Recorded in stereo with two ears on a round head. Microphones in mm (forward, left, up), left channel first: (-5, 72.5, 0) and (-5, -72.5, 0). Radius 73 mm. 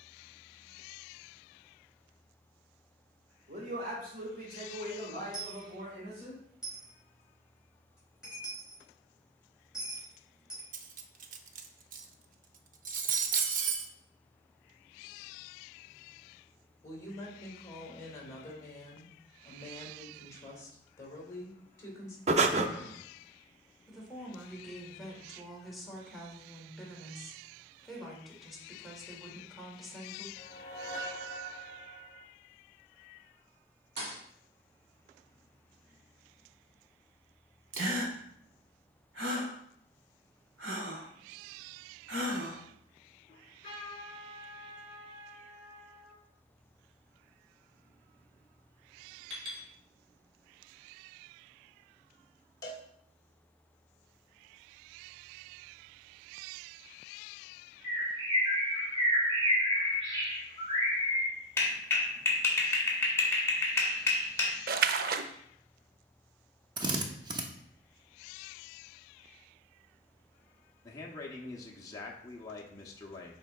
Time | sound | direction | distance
3.5 | a man speaking | 45° right (ahead or behind) | 2 m
5.3 | a dropped coin | 5° right (ahead or behind) | 3.5 m
10.7 | cutlery clinking | 50° right (ahead or behind) | 0.6 m
16.8 | a woman speaking | 20° left (ahead or behind) | 2.5 m
22.3 | breathing | 40° right (ahead or behind) | 0.6 m
23.9 | a woman speaking | centre (ahead or behind) | 2.0 m
30.4 | a whoosh | 20° left (ahead or behind) | 3 m
34.0 | a thud | 75° right (ahead or behind) | 2.5 m
37.7 | a gasp | 85° right | 1.5 m
43.3 | a trumpet | 35° left (ahead or behind) | 4 m
49.3 | a clink | 35° right (ahead or behind) | 3.5 m
52.6 | a cowbell | 20° left (ahead or behind) | 1.5 m
57.8 | a bird | 80° right | 3.5 m
61.6 | a clap | 15° left (ahead or behind) | 1.8 m
64.7 | a splash | 60° right (ahead or behind) | 0.5 m
66.8 | a drill | 25° right (ahead or behind) | 0.8 m
70.8 | a man speaking | 20° left (ahead or behind) | 0.7 m